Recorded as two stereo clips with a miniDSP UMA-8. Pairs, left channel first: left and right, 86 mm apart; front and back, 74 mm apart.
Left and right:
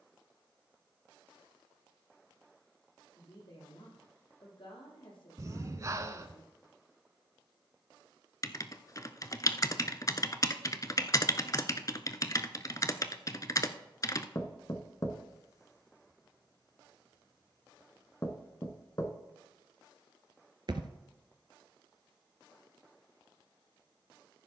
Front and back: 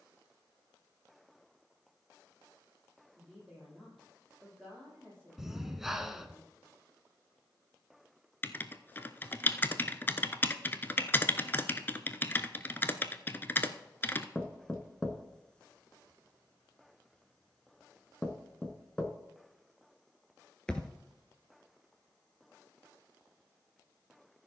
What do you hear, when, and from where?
3.1 s a woman speaking: 85° left, 5 m
5.4 s breathing: 100° right, 0.7 m
8.4 s writing: 55° left, 0.5 m
14.3 s knocking: 70° left, 0.9 m
20.7 s a thud: 75° right, 0.7 m